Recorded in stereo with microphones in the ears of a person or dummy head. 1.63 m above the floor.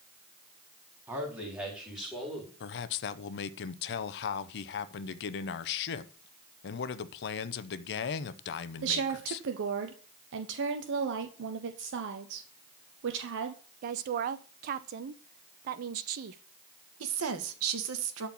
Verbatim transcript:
Hardly had she swallowed. Perhaps that will make him tell how he happened to get in our ship. And what are the plans of the gang of diamond makers? The sheriff took the gourd and turned to the light one of its sides, which had Gaizdorra, Captain. That means chief. He says she's a strong...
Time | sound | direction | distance
1.1 | a man speaking | 10° right (ahead or behind) | 4 m
2.6 | a man speaking | 60° left (ahead or behind) | 0.8 m
8.8 | a woman speaking | 65° right (ahead or behind) | 1.1 m
13.8 | a woman speaking | 40° right (ahead or behind) | 0.6 m
17.0 | a woman speaking | 80° right | 1.6 m